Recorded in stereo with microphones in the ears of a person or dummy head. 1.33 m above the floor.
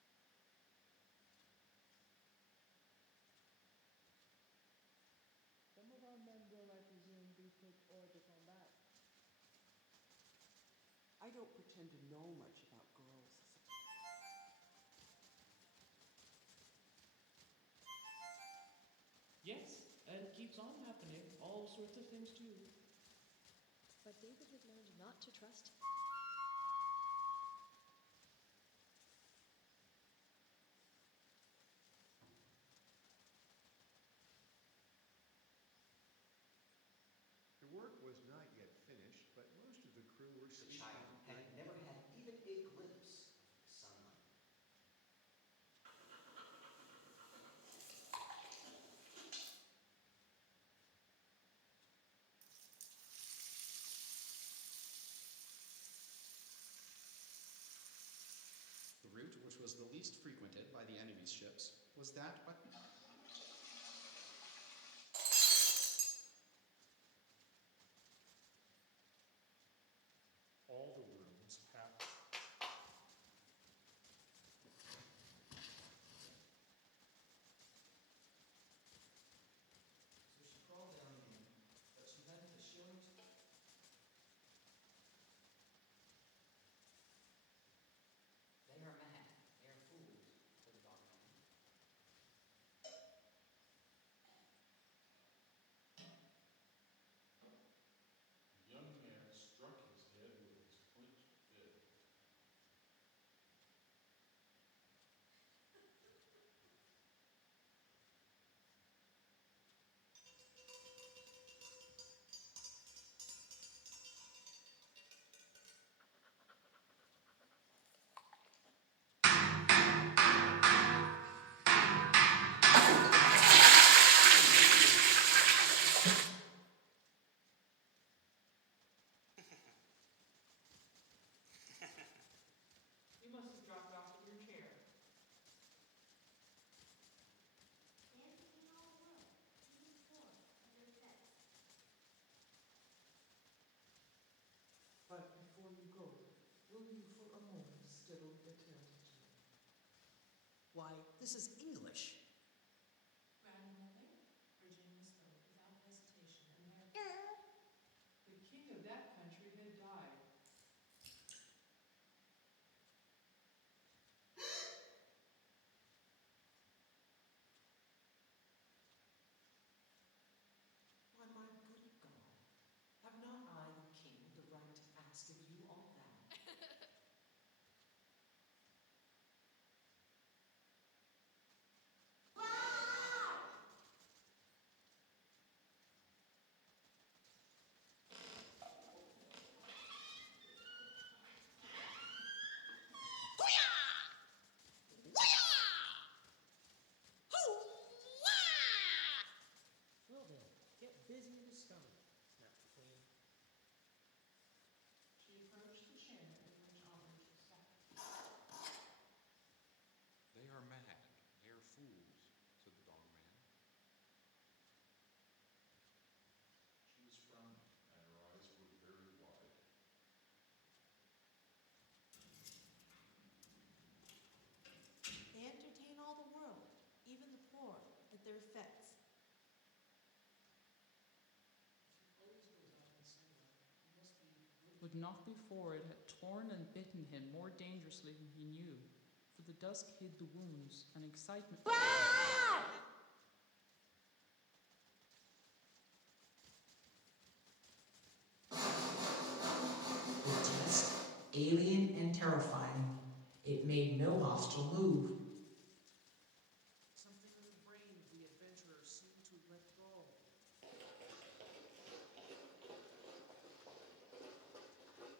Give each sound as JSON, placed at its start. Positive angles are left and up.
{"t": 5.8, "sound": "a woman speaking", "side_deg": -10, "distance_m": 0.7}
{"t": 11.2, "sound": "a woman speaking", "side_deg": -15, "distance_m": 0.7}
{"t": 13.7, "sound": "a ringtone", "side_deg": -40, "distance_m": 3.0}
{"t": 19.4, "sound": "a woman speaking", "side_deg": -35, "distance_m": 1.6}
{"t": 24.0, "sound": "a woman speaking", "side_deg": 20, "distance_m": 0.6}
{"t": 25.8, "sound": "a flute", "side_deg": -15, "distance_m": 1.3}
{"t": 32.2, "sound": "a cupboard door", "side_deg": -70, "distance_m": 1.7}
{"t": 37.6, "sound": "a man speaking", "side_deg": -45, "distance_m": 0.9}
{"t": 40.6, "sound": "a man speaking", "side_deg": 15, "distance_m": 4.0}
{"t": 45.9, "sound": "breathing", "side_deg": -40, "distance_m": 2.0}
{"t": 52.4, "sound": "a running tap", "side_deg": -55, "distance_m": 0.7}
{"t": 59.0, "sound": "a man speaking", "side_deg": -65, "distance_m": 1.2}
{"t": 62.6, "sound": "a toilet flushing", "side_deg": 15, "distance_m": 1.1}
{"t": 65.1, "sound": "breaking glass", "side_deg": -45, "distance_m": 1.1}
{"t": 70.7, "sound": "a man speaking", "side_deg": -45, "distance_m": 1.1}
{"t": 72.0, "sound": "a clap", "side_deg": 0, "distance_m": 0.9}
{"t": 74.6, "sound": "scissors", "side_deg": 65, "distance_m": 3.0}
{"t": 80.3, "sound": "a man speaking", "side_deg": -60, "distance_m": 6.0}
{"t": 83.2, "sound": "a snare drum", "side_deg": 5, "distance_m": 4.0}
{"t": 88.7, "sound": "a man speaking", "side_deg": 30, "distance_m": 4.0}
{"t": 92.8, "sound": "a cowbell", "side_deg": 20, "distance_m": 1.3}
{"t": 94.2, "sound": "a clink", "side_deg": -80, "distance_m": 5.0}
{"t": 98.5, "sound": "a man speaking", "side_deg": -35, "distance_m": 5.0}
{"t": 105.3, "sound": "a giggle", "side_deg": -85, "distance_m": 4.0}
{"t": 110.2, "sound": "tapping", "side_deg": -25, "distance_m": 1.8}
{"t": 116.0, "sound": "breathing", "side_deg": 5, "distance_m": 0.7}
{"t": 119.2, "sound": "hammering", "side_deg": -45, "distance_m": 0.6}
{"t": 122.7, "sound": "a toilet flushing", "side_deg": -50, "distance_m": 0.6}
{"t": 129.4, "sound": "laughter", "side_deg": -45, "distance_m": 0.8}
{"t": 133.2, "sound": "a woman speaking", "side_deg": 35, "distance_m": 3.5}
{"t": 138.1, "sound": "a woman speaking", "side_deg": -80, "distance_m": 5.0}
{"t": 145.1, "sound": "a woman speaking", "side_deg": -15, "distance_m": 3.5}
{"t": 150.7, "sound": "a man speaking", "side_deg": 70, "distance_m": 1.0}
{"t": 153.4, "sound": "a woman speaking", "side_deg": -60, "distance_m": 3.5}
{"t": 156.9, "sound": "a child speaking", "side_deg": 50, "distance_m": 0.9}
{"t": 158.3, "sound": "a woman speaking", "side_deg": -55, "distance_m": 4.5}
{"t": 160.4, "sound": "a crack", "side_deg": -55, "distance_m": 3.0}
{"t": 164.4, "sound": "a gasp", "side_deg": -5, "distance_m": 3.5}
{"t": 171.1, "sound": "a woman speaking", "side_deg": 55, "distance_m": 2.5}
{"t": 176.3, "sound": "laughter", "side_deg": 75, "distance_m": 0.9}
{"t": 182.4, "sound": "a scream", "side_deg": -80, "distance_m": 3.5}
{"t": 188.1, "sound": "a squeak", "side_deg": -20, "distance_m": 0.8}
{"t": 193.4, "sound": "a shout", "side_deg": 60, "distance_m": 0.7}
{"t": 200.1, "sound": "a man speaking", "side_deg": -45, "distance_m": 0.7}
{"t": 205.2, "sound": "a woman speaking", "side_deg": -15, "distance_m": 4.5}
{"t": 207.9, "sound": "writing", "side_deg": 60, "distance_m": 2.5}
{"t": 210.3, "sound": "a man speaking", "side_deg": 60, "distance_m": 0.8}
{"t": 216.9, "sound": "a man speaking", "side_deg": -35, "distance_m": 4.0}
{"t": 222.1, "sound": "keys jangling", "side_deg": 65, "distance_m": 2.5}
{"t": 225.3, "sound": "a woman speaking", "side_deg": 80, "distance_m": 1.3}
{"t": 231.8, "sound": "a man speaking", "side_deg": -75, "distance_m": 3.5}
{"t": 234.8, "sound": "a woman speaking", "side_deg": 50, "distance_m": 0.6}
{"t": 241.7, "sound": "a scream", "side_deg": -5, "distance_m": 0.6}
{"t": 248.5, "sound": "sawing", "side_deg": -20, "distance_m": 1.4}
{"t": 250.2, "sound": "a woman speaking", "side_deg": -60, "distance_m": 3.5}
{"t": 257.0, "sound": "a woman speaking", "side_deg": -75, "distance_m": 1.3}
{"t": 260.6, "sound": "running footsteps", "side_deg": -45, "distance_m": 1.8}